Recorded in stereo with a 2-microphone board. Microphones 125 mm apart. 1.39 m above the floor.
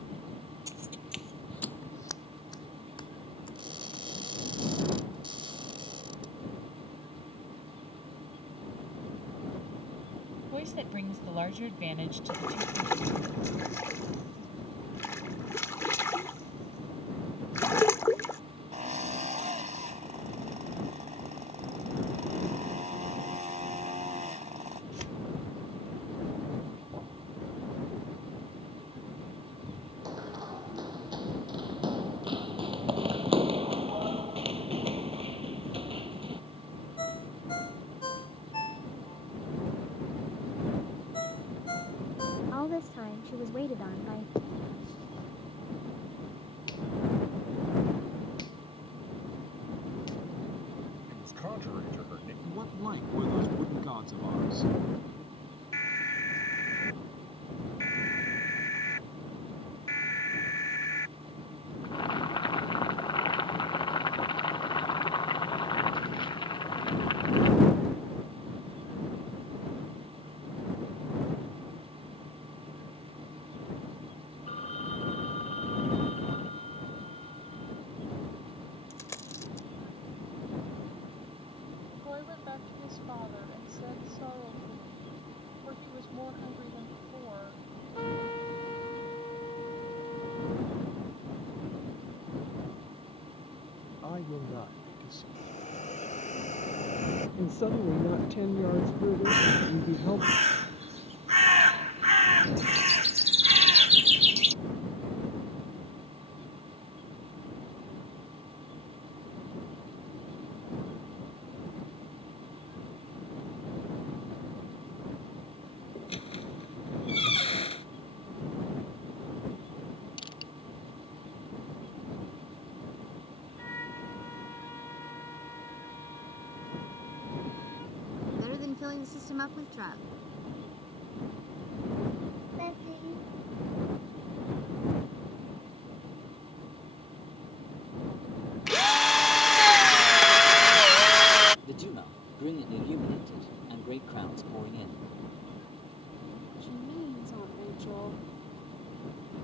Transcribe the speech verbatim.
Choice that brings the larger advantage to the two. All this time, she was waited on by... It's contrary to her name. What like were those wooden gods of ours? His father and said sorrowfully, for he was more hungry than before. I will not to see. And suddenly, not ten yards further, we beheld. Filling the system up with trout. Betsy. The tuna, brilliantly illuminated, and great crowds pouring in. She means, Aunt Rachel.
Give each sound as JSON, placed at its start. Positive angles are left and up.
{"t": 0.7, "sound": "footsteps", "side_deg": -30}
{"t": 3.5, "sound": "crushing", "side_deg": -45}
{"t": 10.5, "sound": "a woman speaking", "side_deg": -85}
{"t": 12.3, "sound": "a splash", "side_deg": 20}
{"t": 18.7, "sound": "a drill", "side_deg": -75}
{"t": 24.9, "sound": "tearing paper", "side_deg": -75}
{"t": 26.9, "sound": "a thud", "side_deg": -35}
{"t": 30.1, "sound": "running footsteps", "side_deg": -35}
{"t": 37.0, "sound": "a ringtone", "side_deg": 45}
{"t": 42.5, "sound": "a woman speaking", "side_deg": 25}
{"t": 44.4, "sound": "a finger snap", "side_deg": 35}
{"t": 51.1, "sound": "a man speaking", "side_deg": -20}
{"t": 52.4, "sound": "a man speaking", "side_deg": -40}
{"t": 55.7, "sound": "an alarm", "side_deg": 30}
{"t": 61.8, "sound": "boiling", "side_deg": 40}
{"t": 74.5, "sound": "a phone ringing", "side_deg": 70}
{"t": 78.9, "sound": "a dropped coin", "side_deg": 25}
{"t": 81.9, "sound": "a woman speaking", "side_deg": -35}
{"t": 88.0, "sound": "a trumpet", "side_deg": 45}
{"t": 94.0, "sound": "a man speaking", "side_deg": 35}
{"t": 95.3, "sound": "a hiss", "side_deg": 80}
{"t": 97.4, "sound": "a woman speaking", "side_deg": 65}
{"t": 99.2, "sound": "a bird", "side_deg": -60}
{"t": 116.0, "sound": "a squeak", "side_deg": 55}
{"t": 120.2, "sound": "crushing", "side_deg": 40}
{"t": 123.6, "sound": "a violin", "side_deg": 20}
{"t": 128.4, "sound": "a woman speaking", "side_deg": -30}
{"t": 132.6, "sound": "a child speaking", "side_deg": -80}
{"t": 138.7, "sound": "a drill", "side_deg": 0}
{"t": 141.7, "sound": "a man speaking", "side_deg": 55}
{"t": 146.6, "sound": "a woman speaking", "side_deg": 50}